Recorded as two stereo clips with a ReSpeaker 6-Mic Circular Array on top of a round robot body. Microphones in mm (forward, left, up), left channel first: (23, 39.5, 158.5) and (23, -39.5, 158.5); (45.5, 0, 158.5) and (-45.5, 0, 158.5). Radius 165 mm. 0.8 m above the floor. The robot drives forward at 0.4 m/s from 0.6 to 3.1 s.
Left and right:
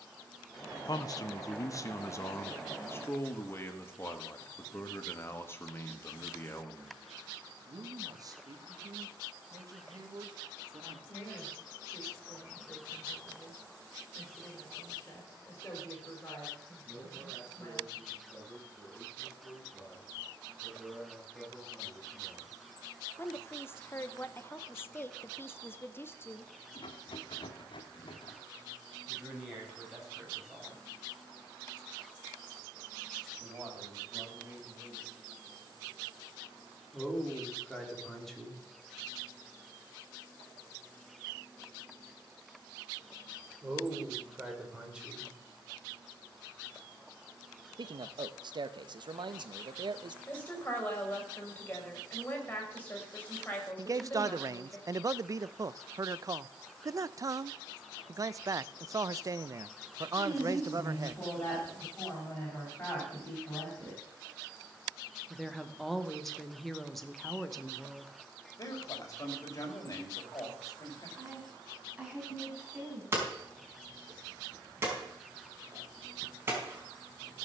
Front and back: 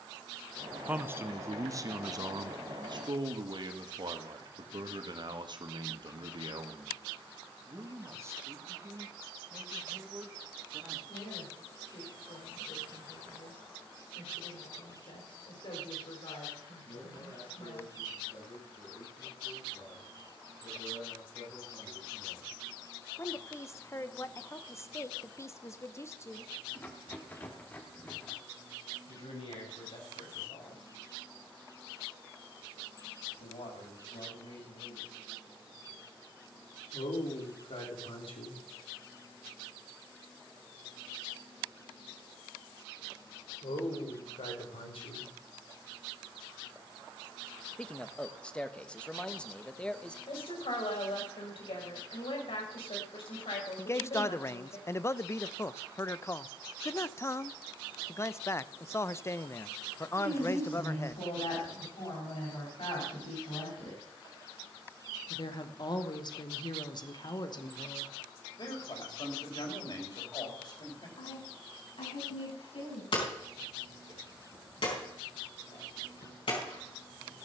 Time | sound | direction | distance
0.8 | a man speaking | 110° left | 1.0 m
7.7 | a man speaking | 125° right | 2 m
11.1 | a woman speaking | 25° left | 5.5 m
16.8 | a man speaking | 20° right | 8 m
23.2 | a woman speaking | 45° left | 1.1 m
26.7 | a rattle | 75° left | 1.2 m
29.1 | a man speaking | 5° right | 6 m
33.4 | a man speaking | 25° right | 6 m
36.9 | a man speaking | 5° left | 3.5 m
43.6 | a man speaking | 10° right | 4 m
47.8 | a man speaking | 80° right | 0.9 m
50.3 | a woman speaking | 20° left | 4.5 m
53.8 | a man speaking | 55° right | 0.6 m
60.2 | a woman speaking | 25° left | 5.5 m
65.3 | a woman speaking | 5° left | 1.2 m
68.6 | a man speaking | 40° left | 3.5 m
71.2 | a woman speaking | 15° right | 6 m
73.1 | hammering | 30° right | 4.5 m